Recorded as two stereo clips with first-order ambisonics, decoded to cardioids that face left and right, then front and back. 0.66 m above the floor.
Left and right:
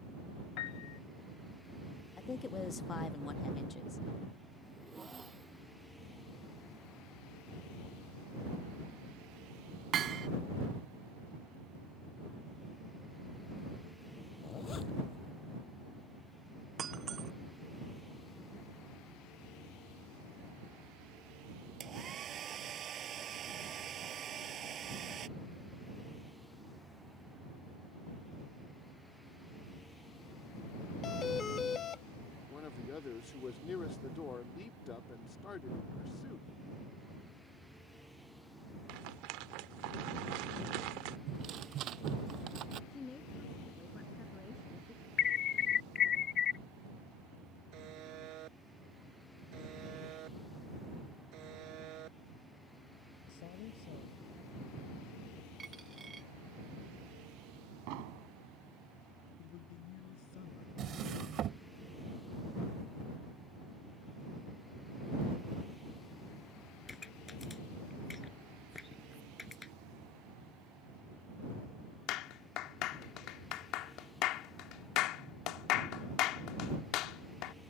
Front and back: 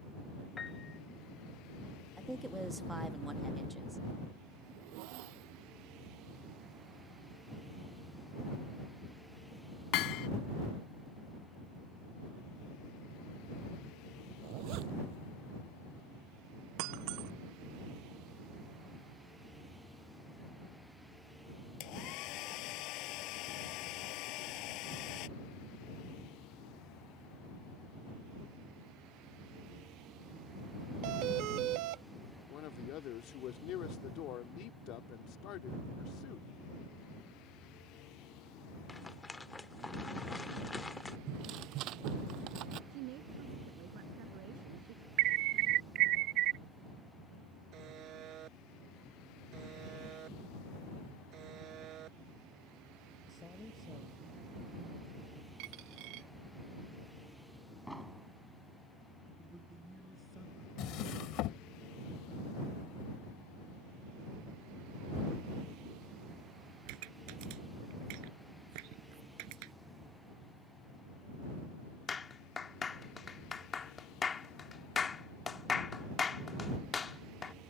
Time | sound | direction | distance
0.6 | a piano | 70° left | ?
2.2 | a woman speaking | 105° left | ?
4.6 | a zipper | 165° right | ?
9.9 | hammering | 35° right | ?
14.4 | a zipper | 155° left | ?
16.8 | breaking glass | 155° right | ?
21.8 | a hair dryer | 30° right | ?
31.0 | a doorbell | 155° left | ?
32.5 | a man speaking | 25° left | ?
38.9 | a rattle | 80° right | ?
41.3 | tearing paper | 140° right | ?
42.9 | a woman speaking | 165° left | ?
45.2 | an alarm | 150° left | ?
47.7 | a buzzer | 130° right | ?
53.2 | a man speaking | 75° left | ?
55.6 | a dropped coin | 160° right | ?
57.9 | an explosion | 95° right | ?
59.4 | a man speaking | 95° left | ?
60.8 | a drawer | 35° right | ?
66.8 | a pop | 170° left | ?
72.1 | a clap | 70° left | ?